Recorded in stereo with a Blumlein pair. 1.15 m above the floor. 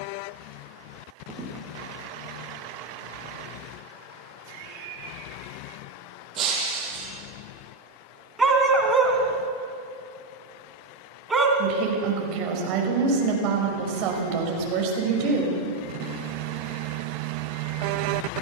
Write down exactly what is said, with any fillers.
would hate Uncle Carol's idleness and abominable self-indulgence worse than you do.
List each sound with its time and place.
1.3 s footsteps: 10° right, 8 m
4.5 s laughter: 50° right, 3 m
6.4 s breaking glass: 25° right, 5 m
8.4 s a dog barking: 10° right, 3 m
11.6 s a woman speaking: 40° right, 6 m